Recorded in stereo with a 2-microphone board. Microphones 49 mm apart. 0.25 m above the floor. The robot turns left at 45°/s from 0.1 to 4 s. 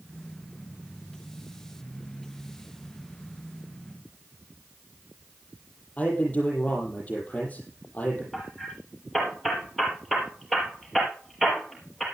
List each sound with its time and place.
6.0 s a man speaking: 30° left (ahead or behind), 9 m
8.3 s hammering: centre (ahead or behind), 4 m